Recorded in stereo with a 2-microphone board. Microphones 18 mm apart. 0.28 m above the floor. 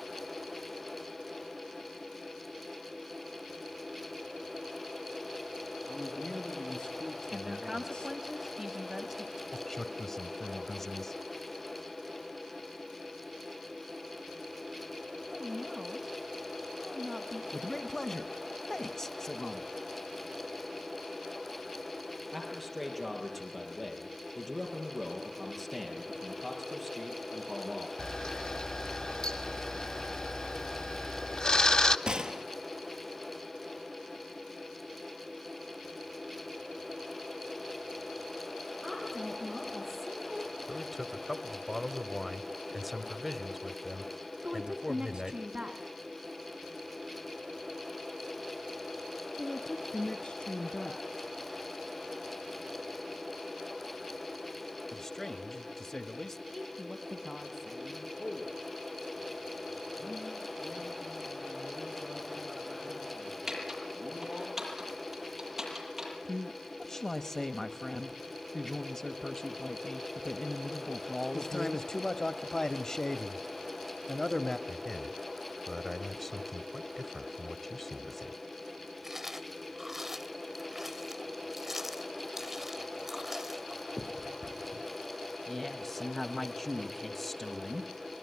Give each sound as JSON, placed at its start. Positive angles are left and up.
{"t": 5.9, "sound": "a man speaking", "side_deg": 55, "distance_m": 2.5}
{"t": 7.3, "sound": "a woman speaking", "side_deg": -15, "distance_m": 1.7}
{"t": 9.5, "sound": "a man speaking", "side_deg": 25, "distance_m": 1.7}
{"t": 15.3, "sound": "a woman speaking", "side_deg": -25, "distance_m": 1.3}
{"t": 17.5, "sound": "a man speaking", "side_deg": 30, "distance_m": 2.0}
{"t": 22.3, "sound": "a man speaking", "side_deg": 5, "distance_m": 5.5}
{"t": 28.0, "sound": "a camera shutter", "side_deg": 50, "distance_m": 1.3}
{"t": 32.1, "sound": "a gunshot", "side_deg": -45, "distance_m": 1.4}
{"t": 38.8, "sound": "a woman speaking", "side_deg": 0, "distance_m": 8.5}
{"t": 40.7, "sound": "a man speaking", "side_deg": 0, "distance_m": 1.0}
{"t": 44.4, "sound": "a woman speaking", "side_deg": -45, "distance_m": 2.5}
{"t": 49.3, "sound": "a woman speaking", "side_deg": 60, "distance_m": 3.0}
{"t": 54.9, "sound": "a man speaking", "side_deg": 30, "distance_m": 1.1}
{"t": 56.5, "sound": "a woman speaking", "side_deg": 5, "distance_m": 2.5}
{"t": 58.2, "sound": "a man speaking", "side_deg": 45, "distance_m": 9.0}
{"t": 63.5, "sound": "typing on a keyboard", "side_deg": -20, "distance_m": 8.0}
{"t": 66.2, "sound": "a woman speaking", "side_deg": 30, "distance_m": 1.1}
{"t": 71.3, "sound": "a man speaking", "side_deg": 35, "distance_m": 1.0}
{"t": 74.7, "sound": "a man speaking", "side_deg": 15, "distance_m": 1.6}
{"t": 79.0, "sound": "chewing", "side_deg": -15, "distance_m": 1.2}
{"t": 84.0, "sound": "a finger snap", "side_deg": 75, "distance_m": 5.5}
{"t": 85.5, "sound": "a woman speaking", "side_deg": 15, "distance_m": 1.4}